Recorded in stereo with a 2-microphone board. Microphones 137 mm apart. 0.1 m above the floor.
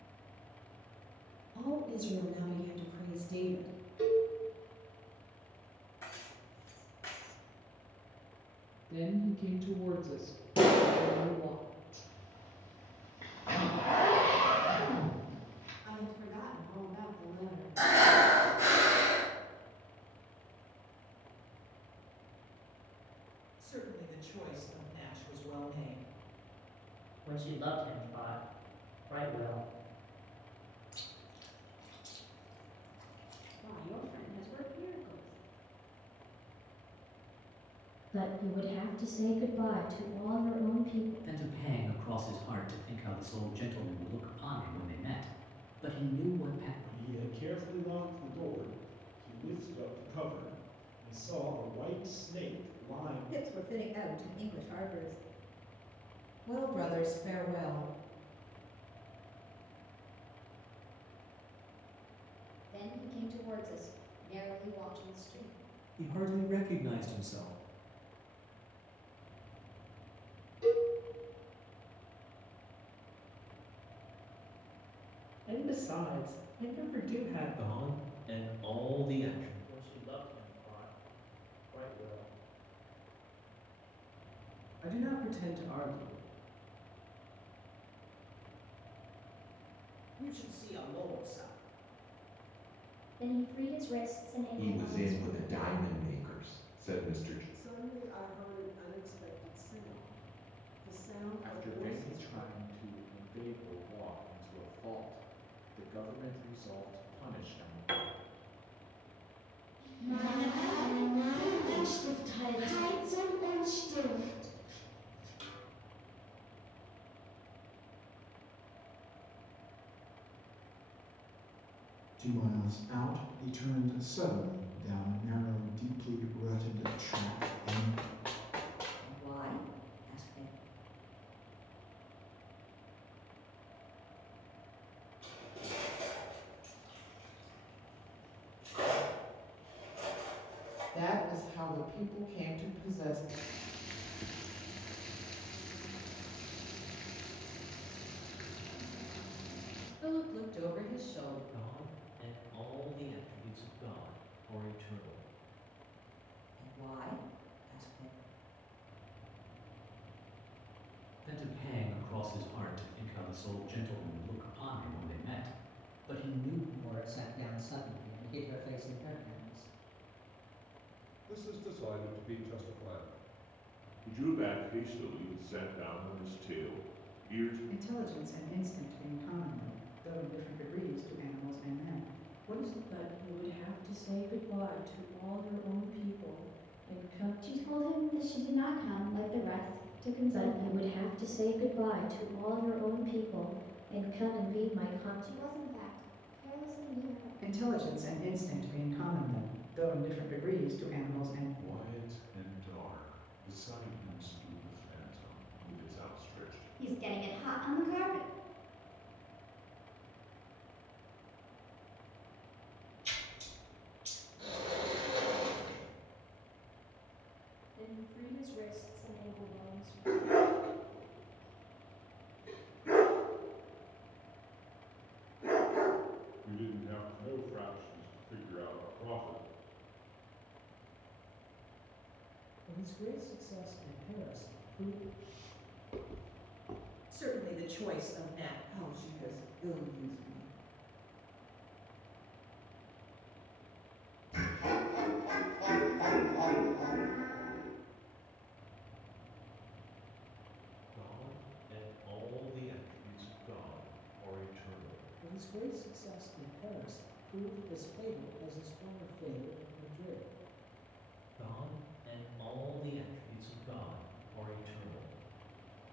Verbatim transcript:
All Israel now began to praise David. Then he came towards us and we walked. I had forgotten all about the letter. Certainly the choice of Nash was well made. When she loved him, thought, right well. Why, your friend has worked miracles. But you would have to say goodbye to all your own people. Sent a pang across his heart to think how this old gentleman would look upon him when they met. But he knew what pa- When he had carefully locked the door, he lifted up the cover and saw a white snake lying. Ships were fitting out in English harbors. Well, brothers, farewell. Then he came towards us, merrily watching the street. He hardly recognized himself. And besides, I never do have gone and all the action. When she loved him, thought, right well. I do not pretend to argue. You should see a Lord, son. Then he freed his wrists and ankle. He was in with the diamond makers, said Mister J. Suddenly I heard an unexpected sound. The sound After of voices. Vainly trying to invade the law into a fault, the government resolved to punish them. Meine Unstiftheit zum Unstift. Two miles out, he turned suddenly down a narrow, deeply rutted track and... Why? Asked Ed. That is how the people came to possess. Philip looked over his shoulder. God and all the attributes of God are eternal. And why? Asked Ed. Sent a pang across his heart to think how this old gentleman would look upon him when they met. But he knew. Nora sat down suddenly and hid her face in her hands. This is decided to be justifiable. He drew back hastily and sat down on his tail, ears. Intelligence and instinct being common, though, though in different degrees to animals and men. What is the... But you would have to say goodbye to all your own people and come... She told him that she did not come, like the rest, to console him. But you would have to say goodbye to all your own people and come and be my con... She was, in fact, carelessly near her. Intelligence and instinct being common, though, though in different degrees to animals and... Quiet and dark. Beside him stood the phantom with its outstretched... He's getting it hot on the carpet. Then he freed his wrists and ankle bones. We didn't have to know fractions to figure out our profit. But his great success in heresy proved... Certainly the choice of Nat. How she has ill-used me. God and all the attributes of God are eternal. But his great success in heresy proved as fatal as his former failure at Madrid. God and all the attributes of God are eternal.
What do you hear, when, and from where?
1.6 s a woman speaking: 40° right (ahead or behind), 1.5 m
4.0 s a cowbell: 10° left (ahead or behind), 1.5 m
6.0 s keys jangling: 20° left (ahead or behind), 0.8 m
8.9 s a woman speaking: 25° right (ahead or behind), 1.7 m
10.6 s a clap: 40° left (ahead or behind), 1.3 m
11.9 s a zipper: 15° left (ahead or behind), 1.0 m
15.8 s a woman speaking: 25° right (ahead or behind), 1.8 m
17.8 s breathing: 20° right (ahead or behind), 1.0 m
23.6 s a man speaking: 30° left (ahead or behind), 1.4 m
27.2 s a man speaking: 30° right (ahead or behind), 1.8 m
30.9 s chewing: 25° left (ahead or behind), 0.9 m
33.6 s a woman speaking: 35° left (ahead or behind), 1.2 m
38.1 s a woman speaking: 25° left (ahead or behind), 1.5 m
41.2 s a man speaking: 20° left (ahead or behind), 1.3 m
46.8 s a man speaking: 30° right (ahead or behind), 1.6 m
53.3 s a woman speaking: 15° right (ahead or behind), 1.2 m
56.5 s a woman speaking: 20° left (ahead or behind), 1.7 m
62.7 s a woman speaking: centre (ahead or behind), 1.9 m
66.0 s a man speaking: 25° right (ahead or behind), 1.3 m
70.6 s a cowbell: 35° right (ahead or behind), 1.5 m
75.5 s a woman speaking: 35° right (ahead or behind), 1.9 m
77.6 s a man speaking: 5° left (ahead or behind), 1.2 m
79.7 s a man speaking: 40° left (ahead or behind), 1.6 m
84.8 s a man speaking: 25° right (ahead or behind), 1.2 m
90.2 s a man speaking: 10° right (ahead or behind), 1.2 m
93.2 s a woman speaking: 30° left (ahead or behind), 1.4 m
94.6 s a man speaking: 15° left (ahead or behind), 1.4 m
97.5 s a woman speaking: 20° right (ahead or behind), 1.1 m
101.4 s a man speaking: 15° right (ahead or behind), 1.2 m
107.9 s a piano: 15° right (ahead or behind), 0.5 m
109.8 s a cupboard door: 20° right (ahead or behind), 1.8 m
115.4 s a snare drum: 60° right (ahead or behind), 1.4 m
122.2 s a man speaking: 25° left (ahead or behind), 1.2 m
126.8 s running footsteps: 35° right (ahead or behind), 0.6 m; by 128.9 s 20° left (ahead or behind), 1.4 m
129.0 s a woman speaking: 35° left (ahead or behind), 1.5 m
135.2 s cutlery clinking: 45° right (ahead or behind), 1.7 m
140.9 s a woman speaking: 40° left (ahead or behind), 1.8 m
143.3 s boiling: 5° left (ahead or behind), 0.6 m
150.0 s a woman speaking: 5° left (ahead or behind), 1.5 m
151.5 s a man speaking: 15° left (ahead or behind), 1.8 m
156.6 s a woman speaking: 5° left (ahead or behind), 1.9 m
161.2 s a man speaking: 30° left (ahead or behind), 1.4 m
166.7 s a man speaking: 40° left (ahead or behind), 1.5 m
171.3 s a man speaking: centre (ahead or behind), 1.6 m
174.1 s a man speaking: 25° right (ahead or behind), 1.4 m
177.7 s a man speaking: 20° left (ahead or behind), 1.3 m
182.9 s a woman speaking: 25° left (ahead or behind), 1.4 m
187.4 s a woman speaking: 35° left (ahead or behind), 1.5 m
190.3 s a woman speaking: 25° right (ahead or behind), 1.4 m
195.2 s a woman speaking: 25° right (ahead or behind), 1.5 m
197.4 s a man speaking: 5° right (ahead or behind), 1.2 m
201.6 s a man speaking: 45° right (ahead or behind), 1.5 m
206.8 s a woman speaking: 5° left (ahead or behind), 1.8 m
213.1 s a splash: 50° right (ahead or behind), 1.9 m
214.4 s a sliding door: 40° right (ahead or behind), 0.7 m
217.8 s a woman speaking: 30° left (ahead or behind), 1.8 m
220.1 s a dog barking: 15° left (ahead or behind), 0.6 m
226.4 s a man speaking: 25° left (ahead or behind), 1.5 m
232.7 s a man speaking: 50° left (ahead or behind), 1.8 m
235.0 s footsteps: 70° right (ahead or behind), 1.3 m; by 237.0 s 20° right (ahead or behind), 0.8 m
237.1 s a man speaking: 10° right (ahead or behind), 1.2 m
238.7 s a woman speaking: 20° right (ahead or behind), 1.3 m
244.3 s laughter: 45° left (ahead or behind), 1.5 m
250.9 s a man speaking: 15° right (ahead or behind), 1.4 m
255.2 s a man speaking: 35° right (ahead or behind), 1.5 m
261.4 s a man speaking: 15° left (ahead or behind), 1.1 m